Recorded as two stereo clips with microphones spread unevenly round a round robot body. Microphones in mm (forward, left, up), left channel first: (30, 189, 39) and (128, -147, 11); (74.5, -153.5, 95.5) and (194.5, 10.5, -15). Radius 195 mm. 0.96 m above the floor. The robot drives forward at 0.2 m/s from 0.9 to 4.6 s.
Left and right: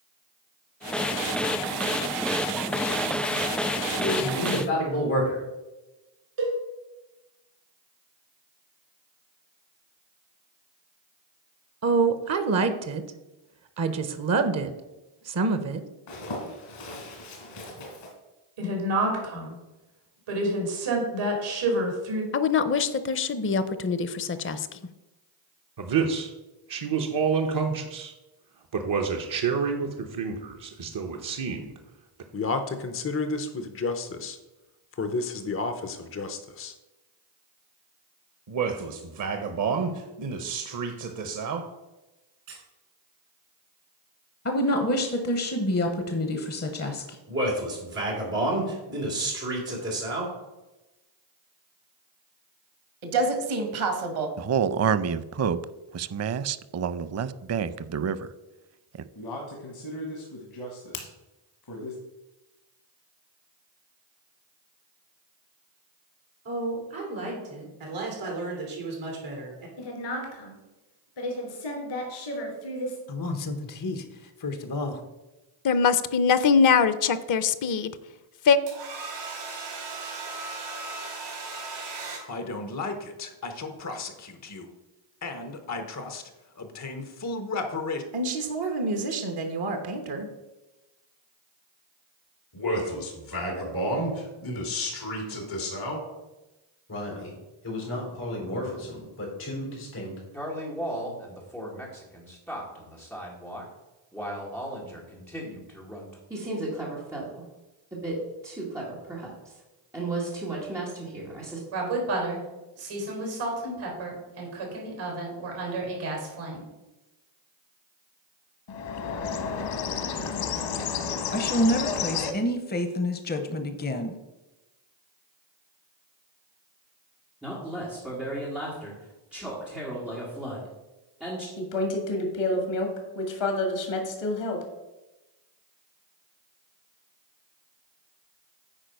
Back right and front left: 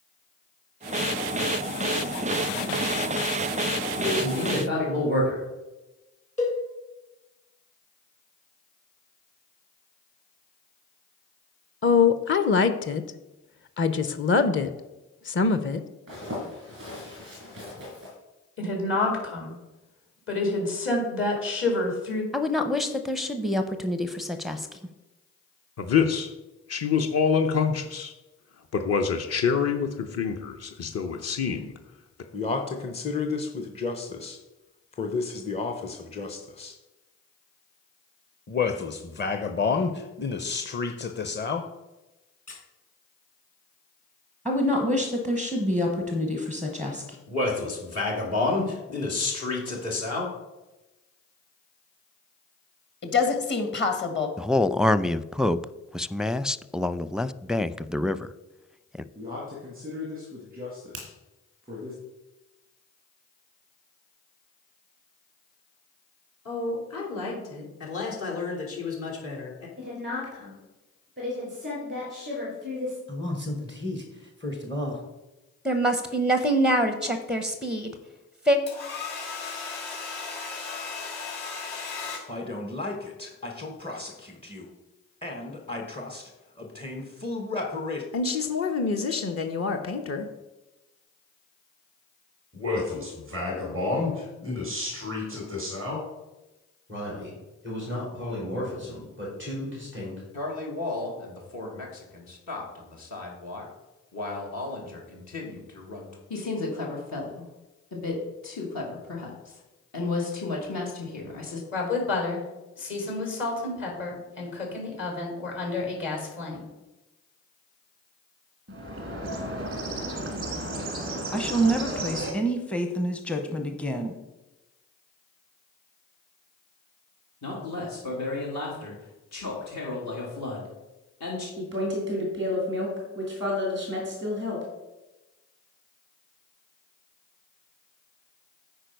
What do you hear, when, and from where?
4.0 s a man speaking: 165° left, 3.5 m
6.4 s a cowbell: 70° right, 3 m
11.8 s a woman speaking: 75° right, 0.7 m
16.1 s a zipper: 115° left, 2.5 m
18.6 s a woman speaking: 95° right, 3 m
22.3 s a woman speaking: 75° left, 0.5 m
25.8 s a man speaking: 105° right, 0.7 m
32.3 s a man speaking: 145° left, 0.6 m
38.5 s a man speaking: 65° right, 0.8 m
42.5 s a squeak: 75° right, 3.5 m
44.5 s a woman speaking: 105° left, 0.9 m
47.3 s a man speaking: 135° right, 2.5 m
53.0 s a woman speaking: 80° right, 1.7 m
54.4 s a man speaking: 25° right, 0.5 m
59.1 s a man speaking: 110° left, 1.6 m
60.9 s a finger snap: 110° left, 1.5 m
66.5 s a woman speaking: 130° right, 3.5 m
67.8 s a man speaking: 115° right, 3 m
69.8 s a woman speaking: 110° left, 3 m
73.1 s a man speaking: 145° left, 0.8 m
75.7 s a woman speaking: 105° left, 0.5 m
78.7 s a hair dryer: 90° right, 4.5 m
82.3 s a man speaking: 145° left, 0.9 m
88.1 s a woman speaking: 95° right, 0.9 m
92.5 s a man speaking: 150° left, 2 m
96.9 s a man speaking: 160° left, 4 m
100.3 s a man speaking: 165° right, 1.7 m
106.3 s a woman speaking: 155° right, 1.6 m
111.7 s a woman speaking: 100° right, 4 m
118.7 s a bird: 95° left, 0.9 m
121.3 s a woman speaking: 70° left, 0.7 m
127.4 s a man speaking: 160° right, 1.5 m
131.6 s a woman speaking: 120° left, 1.9 m